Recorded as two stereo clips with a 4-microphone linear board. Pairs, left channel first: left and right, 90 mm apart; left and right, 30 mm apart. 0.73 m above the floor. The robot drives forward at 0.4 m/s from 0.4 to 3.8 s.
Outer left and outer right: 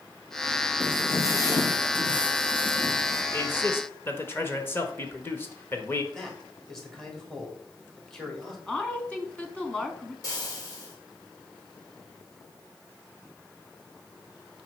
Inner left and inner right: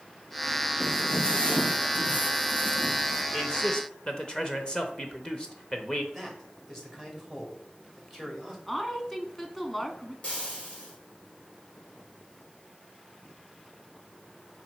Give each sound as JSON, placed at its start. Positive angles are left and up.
{"t": 0.8, "sound": "footsteps", "side_deg": 20, "distance_m": 2.5}
{"t": 3.3, "sound": "a man speaking", "side_deg": 20, "distance_m": 0.9}
{"t": 6.1, "sound": "a man speaking", "side_deg": 5, "distance_m": 2.0}
{"t": 8.7, "sound": "a woman speaking", "side_deg": 10, "distance_m": 1.2}
{"t": 10.2, "sound": "frying", "side_deg": 40, "distance_m": 1.9}